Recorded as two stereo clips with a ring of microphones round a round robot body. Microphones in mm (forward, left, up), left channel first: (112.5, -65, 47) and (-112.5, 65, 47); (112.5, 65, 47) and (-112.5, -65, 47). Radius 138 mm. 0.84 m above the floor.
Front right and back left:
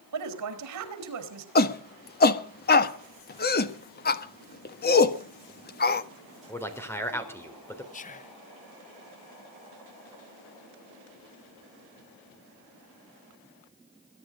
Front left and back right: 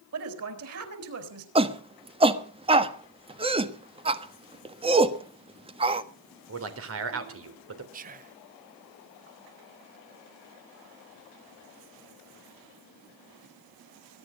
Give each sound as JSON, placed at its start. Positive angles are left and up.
{"t": 0.1, "sound": "a woman speaking", "azimuth_deg": 175, "distance_m": 5.0}
{"t": 1.6, "sound": "a shout", "azimuth_deg": -80, "distance_m": 1.5}
{"t": 6.5, "sound": "a man speaking", "azimuth_deg": -110, "distance_m": 3.5}
{"t": 7.9, "sound": "whispering", "azimuth_deg": -90, "distance_m": 0.8}